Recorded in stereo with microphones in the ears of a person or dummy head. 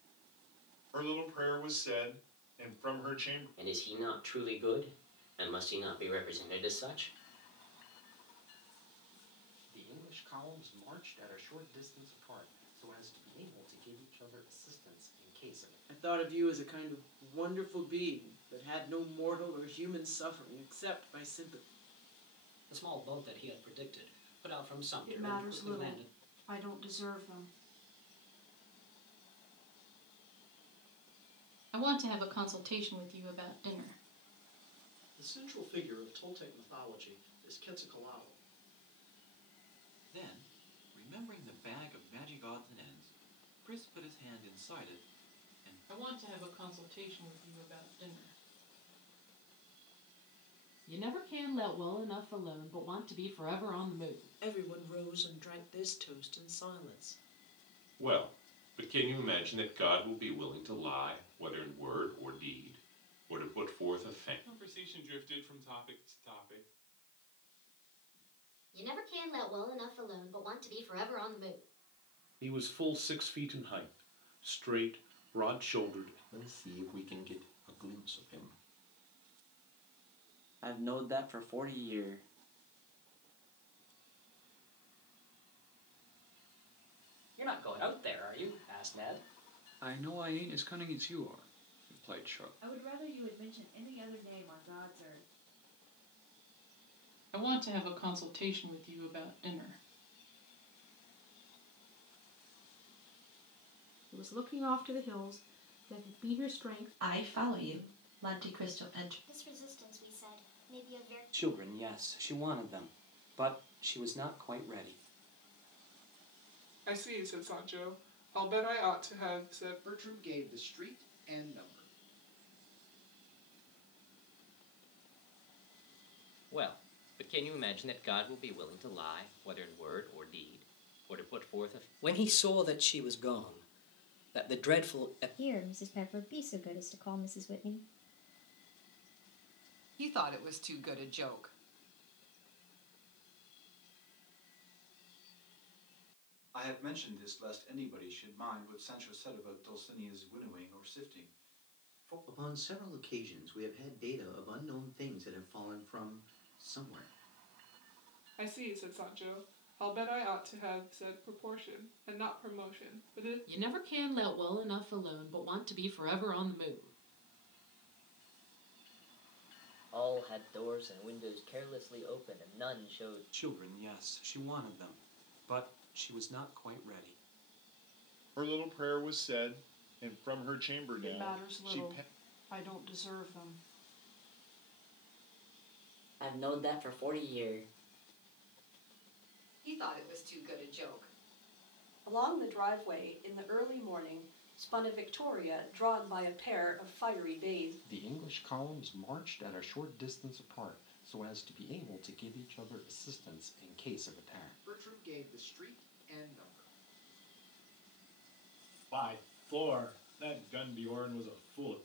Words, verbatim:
Her little prayer was said, and from her chamber... And is he not truly good? And must he not be represented as such? The English columns marched at a short distance apart, so as to be able to give each other assistance in case of it. I thought of you as a kind of wonderful being that had no mortal or human suffering except by sympathy. The small boat that he had predicted put out from Sumter and quickly landed. I don't deserve them. I want to have a consultation with you about dinner. The central figure of Toltec mythology is Quetzalcoatl. Then, remembering the bag of magic odds and ends, Chris put his hand inside it and... I want to have a consultation with you about dinner. You never can let well enough alone, but want to be forever on the move. Everyone rose and drank this toast in silence. Well, but can you imagine that God will be willing to lie, whether in word or deed, or to put forth a feint? Conversation drifted from topic to topic. You never can let well enough alone, but want to be forever on the move. He was full six feet in height, straight, broad-shouldered. Let's see if we can get a glimpse of him. I've known that for forty years. You're not going out there, are you? Asked Ned. I know I ain't as cunning as you are, replied Sharp. I would rather you would mention any other name on God's earth. I want to have a consultation with you about dinner. He was looking off to the hills that had beat her strength. I follow you, Monte Cristo entered. This resistance, we said, may be a very... Children, yes, she wanted them, but she was not quite ready. I see, said Sancho. I'll bet I ought to have said... Bertram gave the street and number. Well, but can you imagine that God will be willing to lie, whether in word or deed, or to put forth a... When he saw that she was gone, that the dreadful... Here, Missus Pepper, be so good as to call Missus Whitney. He thought it was too good a joke. I have mentioned this lest anybody should mind what Sancho said about Dulcinea's winnowing or sifting. For upon several occasions we have had data of unknown things that have fallen from somewhere. I see, said Sancho. I'll bet I ought to have said proportion, and not promotion. But if... You never can let well enough alone, but want to be forever on the move. All had doors and windows carelessly open, and none showed... Children, yes, she wanted them, but she was not quite ready. Her little prayer was said, and from her chamber down... It matters little. She I don't deserve them. I've known that for forty years. He thought it was too good a joke. Along the driveway, in the early morning, spun a Victoria drawn by a pair of fiery bays. The English columns marched at a short distance apart, so as to be able to give each other assistance in case of attack. Bertram gave the street and number. By Thor, that Gunbjorn was a fool.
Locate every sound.
0.9 s a man speaking: 75° right (ahead or behind), 2.5 m
3.6 s a man speaking: 85° right, 1.7 m
9.7 s a man speaking: 60° right (ahead or behind), 2.5 m
15.9 s a woman speaking: 60° right (ahead or behind), 1.1 m
22.7 s a man speaking: 60° right (ahead or behind), 1.8 m
25.1 s a woman speaking: 80° right, 2.5 m
31.7 s a woman speaking: 85° right, 1.0 m
35.2 s a man speaking: 80° right, 2 m
40.1 s a man speaking: 65° right (ahead or behind), 1.5 m
45.9 s a woman speaking: 35° right (ahead or behind), 1.5 m
50.9 s a woman speaking: 5° right (ahead or behind), 0.9 m
54.4 s a woman speaking: 55° left (ahead or behind), 0.8 m
58.0 s a man speaking: 75° right (ahead or behind), 1.3 m
64.5 s a man speaking: 60° right (ahead or behind), 2.5 m
68.7 s a woman speaking: 80° right, 2.5 m
72.4 s a man speaking: 50° right (ahead or behind), 0.7 m
76.3 s a man speaking: 20° right (ahead or behind), 1.4 m
80.6 s a man speaking: 15° right (ahead or behind), 0.7 m
87.4 s a man speaking: 80° right, 2.0 m
89.8 s a man speaking: 10° right (ahead or behind), 0.7 m
92.6 s a woman speaking: 60° right (ahead or behind), 0.8 m
97.3 s a woman speaking: 50° right (ahead or behind), 0.9 m
104.1 s a woman speaking: 10° right (ahead or behind), 1.1 m
107.0 s a woman speaking: 70° right (ahead or behind), 1.0 m
109.3 s a woman speaking: 20° right (ahead or behind), 1.3 m
111.3 s a man speaking: 15° right (ahead or behind), 0.8 m
116.9 s a woman speaking: 50° right (ahead or behind), 1.8 m
119.8 s a man speaking: 50° right (ahead or behind), 1.4 m
126.5 s a man speaking: 55° left (ahead or behind), 0.5 m
132.0 s a man speaking: 60° left (ahead or behind), 0.6 m
135.4 s a woman speaking: 50° left (ahead or behind), 0.5 m
140.0 s a woman speaking: 75° right (ahead or behind), 0.6 m
146.5 s a man speaking: 70° right (ahead or behind), 2.5 m
152.3 s a man speaking: 75° right (ahead or behind), 1.9 m
158.4 s a woman speaking: 40° right (ahead or behind), 0.7 m
163.5 s a woman speaking: 65° right (ahead or behind), 0.7 m
169.9 s a man speaking: 10° right (ahead or behind), 0.7 m
173.3 s a man speaking: 80° right, 0.7 m
178.4 s a man speaking: 20° right (ahead or behind), 0.6 m
181.0 s a woman speaking: 5° left (ahead or behind), 0.7 m
186.2 s a man speaking: 45° right (ahead or behind), 1.3 m
189.6 s a woman speaking: 45° right (ahead or behind), 3 m
192.1 s a woman speaking: 70° right (ahead or behind), 1.6 m
197.8 s a man speaking: 25° left (ahead or behind), 0.6 m
204.7 s a man speaking: 85° right, 2 m
208.9 s a man speaking: 20° right (ahead or behind), 1.4 m